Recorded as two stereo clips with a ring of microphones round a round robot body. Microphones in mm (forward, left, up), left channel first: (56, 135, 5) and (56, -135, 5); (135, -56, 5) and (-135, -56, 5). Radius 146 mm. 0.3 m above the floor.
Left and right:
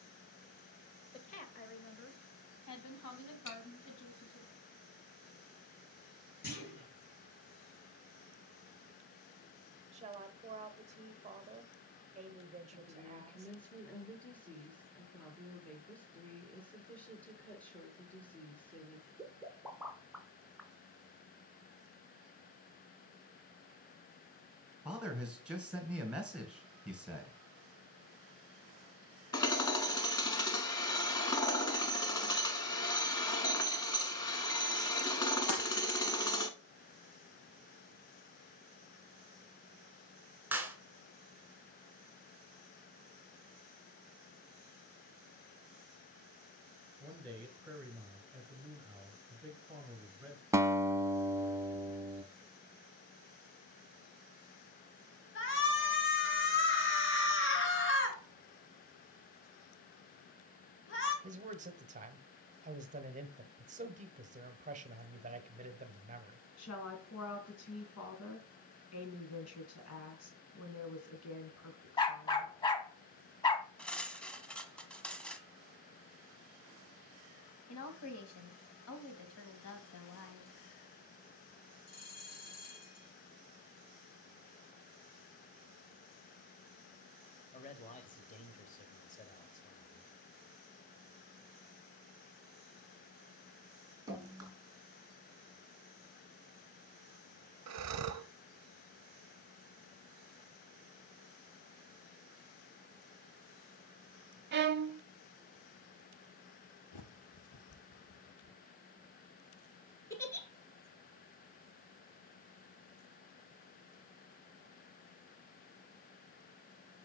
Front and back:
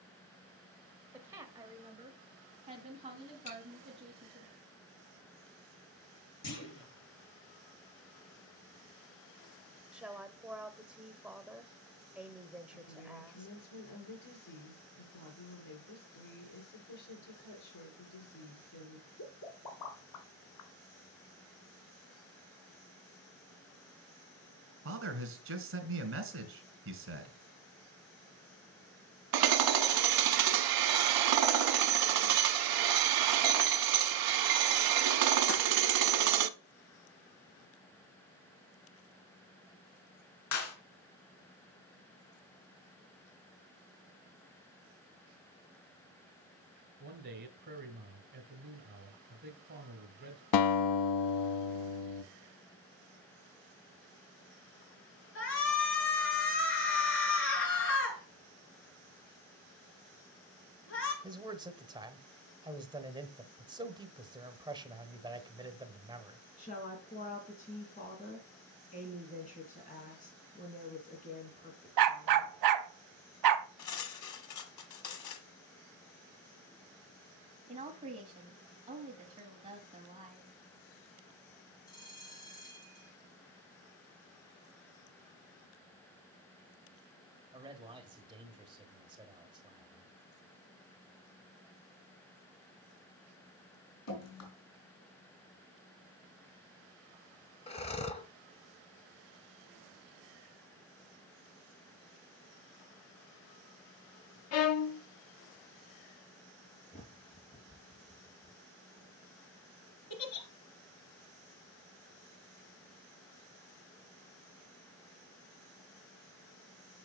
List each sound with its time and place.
1.1 s a woman speaking: 110° left, 1.1 m
3.5 s chewing: 45° left, 4.5 m
6.4 s a clunk: 35° left, 6 m
9.9 s a woman speaking: 100° right, 1.0 m
12.7 s a woman speaking: 5° left, 4.5 m
19.2 s a pop: straight ahead, 1.9 m
24.9 s a man speaking: 175° right, 2 m
29.3 s hammering: 170° left, 0.7 m
35.5 s breaking glass: 65° left, 4.5 m
40.5 s a clap: 5° right, 2.5 m
47.0 s a man speaking: 155° right, 1.3 m
50.5 s a guitar: 10° right, 0.6 m
55.4 s a shout: 50° left, 4.5 m
61.2 s a man speaking: 120° right, 1.0 m
66.6 s a woman speaking: 65° left, 3 m
72.0 s a dog barking: 165° left, 0.6 m
73.8 s cutlery clinking: 5° left, 1.3 m
77.7 s a woman speaking: 110° left, 1.8 m
81.9 s a bell: 75° left, 2 m
87.5 s a man speaking: 120° left, 1.2 m
94.1 s dripping: 15° right, 4.5 m
97.7 s breathing: 65° right, 0.7 m
104.5 s a violin: 35° right, 0.6 m
106.9 s a bird: 70° left, 1.4 m
110.1 s a giggle: 10° left, 1.8 m